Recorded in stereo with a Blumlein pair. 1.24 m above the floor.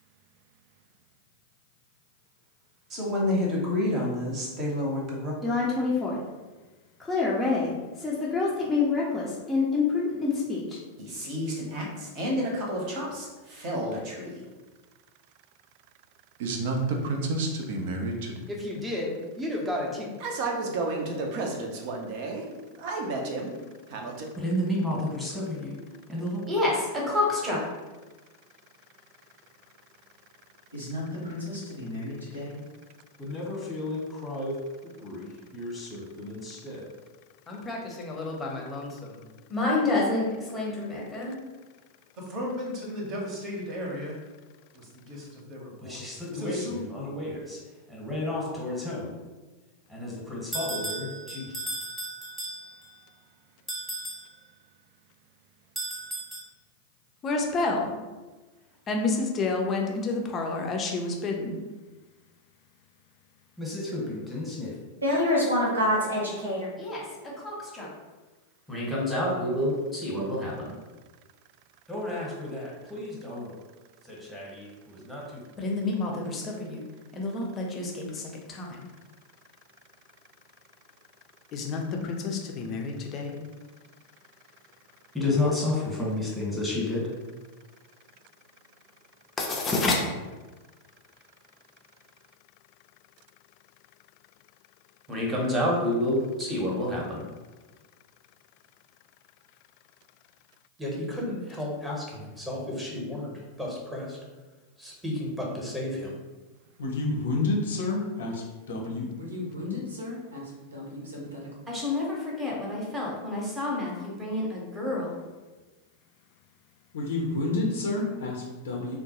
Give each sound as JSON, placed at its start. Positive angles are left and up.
{"t": 2.9, "sound": "a woman speaking", "azimuth_deg": -35, "distance_m": 0.9}
{"t": 5.4, "sound": "a woman speaking", "azimuth_deg": 0, "distance_m": 0.6}
{"t": 11.0, "sound": "a man speaking", "azimuth_deg": -40, "distance_m": 0.9}
{"t": 16.4, "sound": "a man speaking", "azimuth_deg": -55, "distance_m": 0.5}
{"t": 18.5, "sound": "a woman speaking", "azimuth_deg": -15, "distance_m": 0.7}
{"t": 20.2, "sound": "a man speaking", "azimuth_deg": -45, "distance_m": 0.6}
{"t": 24.4, "sound": "a woman speaking", "azimuth_deg": -5, "distance_m": 1.2}
{"t": 26.5, "sound": "a woman speaking", "azimuth_deg": -20, "distance_m": 1.0}
{"t": 30.7, "sound": "a man speaking", "azimuth_deg": -65, "distance_m": 1.0}
{"t": 33.2, "sound": "a man speaking", "azimuth_deg": 10, "distance_m": 0.9}
{"t": 37.5, "sound": "a man speaking", "azimuth_deg": 15, "distance_m": 0.8}
{"t": 39.5, "sound": "a woman speaking", "azimuth_deg": 0, "distance_m": 0.9}
{"t": 42.2, "sound": "a man speaking", "azimuth_deg": -40, "distance_m": 0.9}
{"t": 45.8, "sound": "a man speaking", "azimuth_deg": 0, "distance_m": 1.1}
{"t": 50.5, "sound": "a bell", "azimuth_deg": -5, "distance_m": 1.1}
{"t": 57.2, "sound": "a woman speaking", "azimuth_deg": 25, "distance_m": 0.5}
{"t": 63.6, "sound": "a man speaking", "azimuth_deg": 0, "distance_m": 1.2}
{"t": 65.0, "sound": "a woman speaking", "azimuth_deg": -70, "distance_m": 1.0}
{"t": 66.8, "sound": "a woman speaking", "azimuth_deg": 10, "distance_m": 0.9}
{"t": 68.7, "sound": "a man speaking", "azimuth_deg": 0, "distance_m": 1.1}
{"t": 71.9, "sound": "a man speaking", "azimuth_deg": -5, "distance_m": 1.1}
{"t": 75.6, "sound": "a woman speaking", "azimuth_deg": 20, "distance_m": 0.7}
{"t": 81.5, "sound": "a man speaking", "azimuth_deg": 30, "distance_m": 0.5}
{"t": 85.2, "sound": "a man speaking", "azimuth_deg": 0, "distance_m": 1.2}
{"t": 89.4, "sound": "writing", "azimuth_deg": 15, "distance_m": 0.6}
{"t": 95.1, "sound": "a man speaking", "azimuth_deg": -25, "distance_m": 0.9}
{"t": 100.8, "sound": "a man speaking", "azimuth_deg": -10, "distance_m": 1.0}
{"t": 106.8, "sound": "a man speaking", "azimuth_deg": 65, "distance_m": 0.7}
{"t": 109.2, "sound": "a man speaking", "azimuth_deg": -70, "distance_m": 0.9}
{"t": 111.7, "sound": "a woman speaking", "azimuth_deg": -20, "distance_m": 1.0}
{"t": 116.9, "sound": "a man speaking", "azimuth_deg": 70, "distance_m": 0.6}